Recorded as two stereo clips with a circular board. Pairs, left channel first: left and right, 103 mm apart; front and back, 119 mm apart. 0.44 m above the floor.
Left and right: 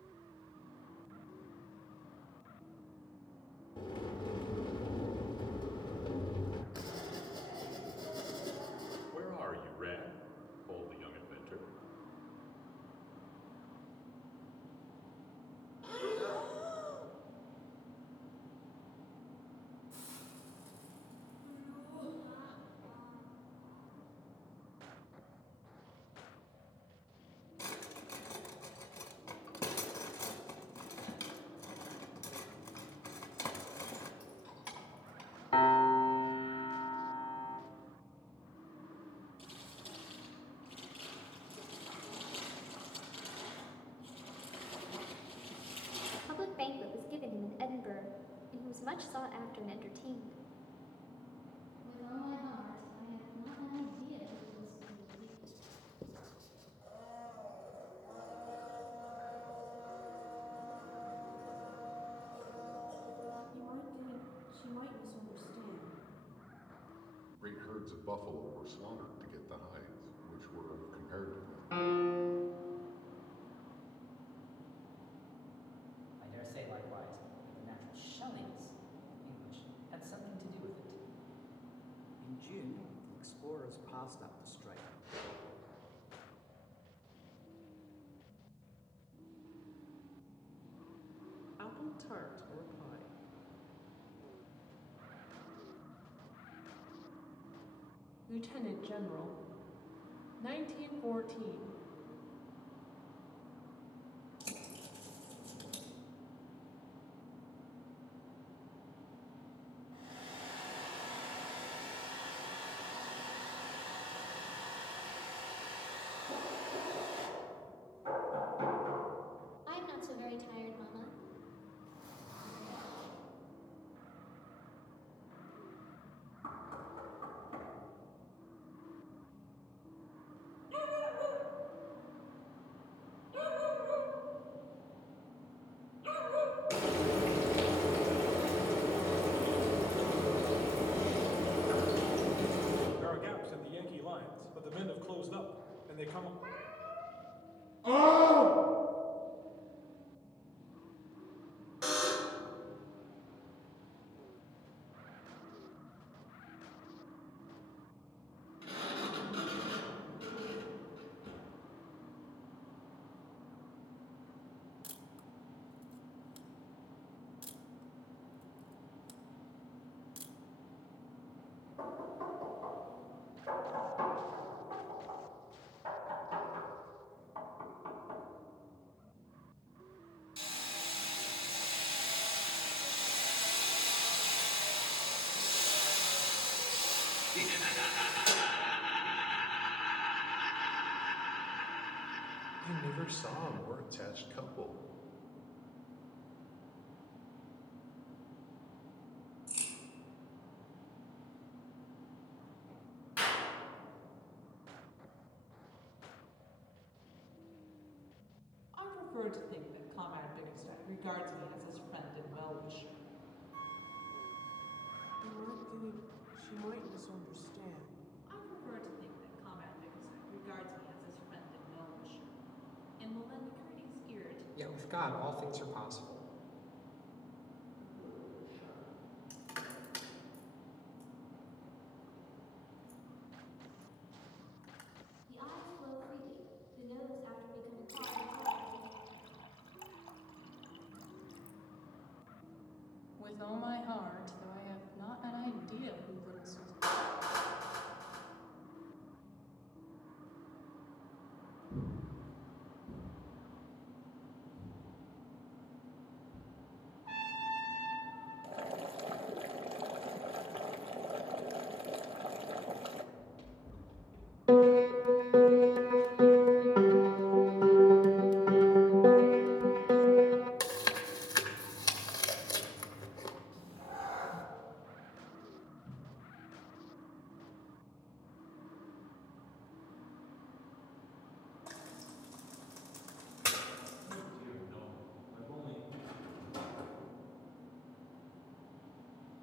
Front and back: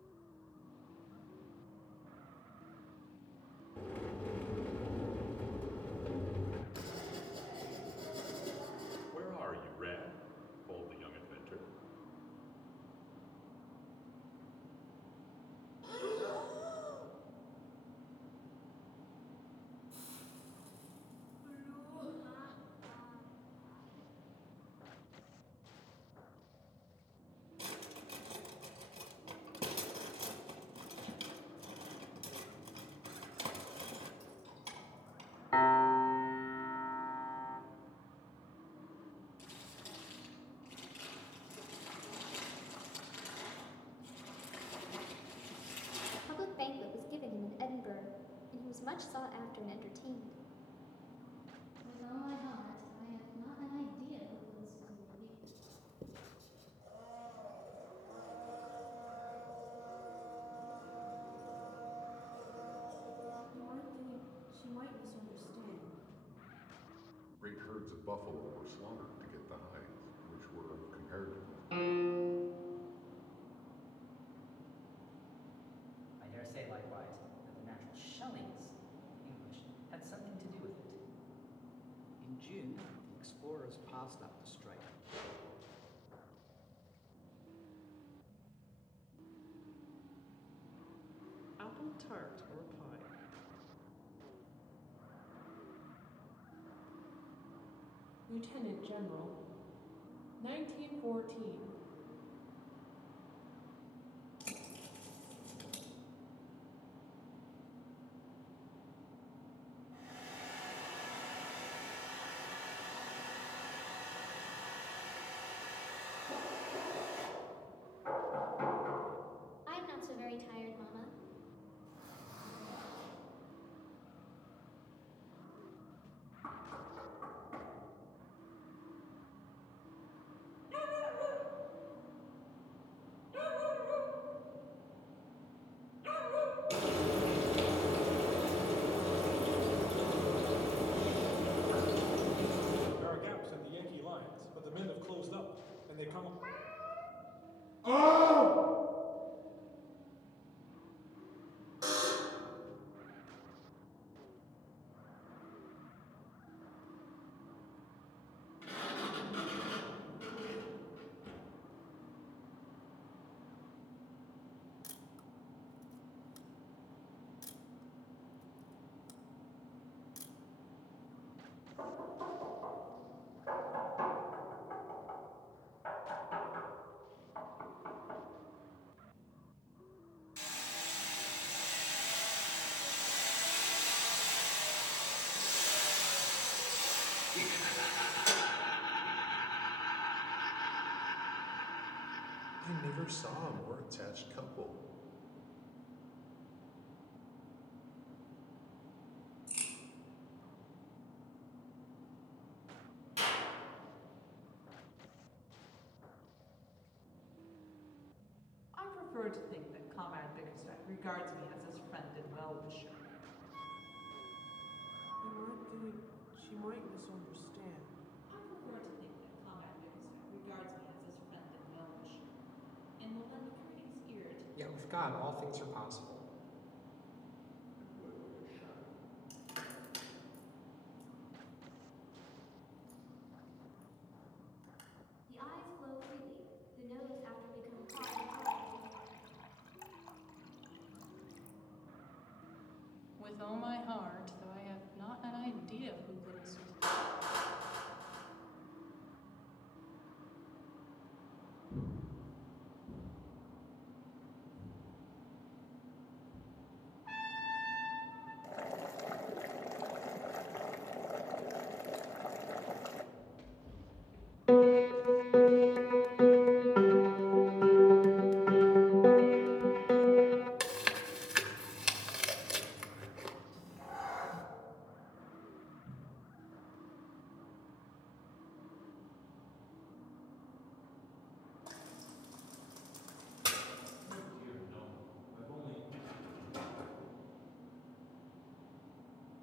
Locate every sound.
3.8 s a sliding door: 70° left, 0.5 m
6.7 s writing: 140° right, 2 m
9.1 s a man speaking: 60° right, 1.2 m
15.8 s breathing: 15° left, 0.5 m
19.9 s a hiss: 155° right, 2.5 m
21.4 s laughter: 75° right, 3.5 m
27.6 s a drawer: 155° left, 0.9 m
34.2 s keys jangling: 165° right, 1.7 m
35.5 s a piano: 60° left, 0.7 m
39.4 s crumpling: 70° right, 4.5 m
46.1 s a woman speaking: 25° right, 0.8 m
51.8 s a woman speaking: 110° right, 3 m
55.4 s writing: 170° right, 1.4 m
56.8 s a blender: 165° right, 3.5 m
63.5 s a woman speaking: 120° right, 3 m
67.4 s a man speaking: 115° right, 1.2 m
71.7 s a piano: 150° right, 2 m
76.2 s a man speaking: 100° right, 3 m
82.2 s a man speaking: 70° left, 0.7 m
85.0 s a whoosh: 140° right, 4 m
91.6 s a woman speaking: 75° left, 0.8 m
98.3 s a woman speaking: 175° right, 1.6 m
104.4 s a bird: 80° right, 1.9 m
109.9 s a hair dryer: 105° right, 2.5 m
116.3 s knocking: 75° right, 3 m
119.7 s a woman speaking: 75° right, 1.9 m
121.8 s a zipper: 130° right, 3 m
126.4 s knocking: 110° right, 4 m
130.7 s a dog barking: 105° right, 2.5 m
136.7 s frying: 155° right, 3 m
143.0 s a man speaking: 145° right, 1.4 m
146.4 s a cat meowing: 80° right, 4.5 m
147.8 s a scream: 120° right, 3.5 m
151.8 s a buzzer: 170° right, 1.6 m
158.6 s a sliding door: 70° right, 2.0 m
164.8 s a camera shutter: 60° right, 0.6 m
171.8 s knocking: 130° right, 1.4 m
174.3 s knocking: 75° right, 1.4 m
180.4 s hammering: 65° right, 2 m
187.3 s laughter: 5° left, 0.8 m
192.6 s a man speaking: 145° left, 0.9 m
199.5 s a crack: 80° right, 2 m
203.2 s a clap: 165° right, 4 m
208.7 s a woman speaking: 70° right, 3 m
213.5 s a flute: 105° right, 1.2 m
215.2 s a woman speaking: 115° right, 1.0 m
218.3 s a woman speaking: 175° right, 3.5 m
224.6 s a man speaking: 130° right, 1.2 m
227.8 s a man speaking: 100° right, 4 m
229.3 s crushing: 160° right, 1.8 m
235.3 s a woman speaking: 85° right, 4 m
237.9 s a splash: 55° left, 0.9 m
243.2 s a woman speaking: 80° left, 0.9 m
246.8 s a clap: 145° right, 3 m
251.7 s breathing: 65° right, 3 m
257.1 s a trumpet: 90° right, 3.5 m
258.4 s boiling: 65° right, 0.5 m
263.1 s running footsteps: 100° right, 4 m; by 264.4 s 90° right, 3.5 m
264.5 s a piano: 85° right, 0.7 m
270.6 s chewing: 100° left, 0.7 m
273.5 s a cat meowing: 90° right, 1.4 m
275.9 s a cupboard door: 175° left, 1.7 m
281.7 s frying: 145° right, 1.9 m
284.1 s a man speaking: 135° right, 2.5 m
285.9 s a rattle: 130° right, 3.5 m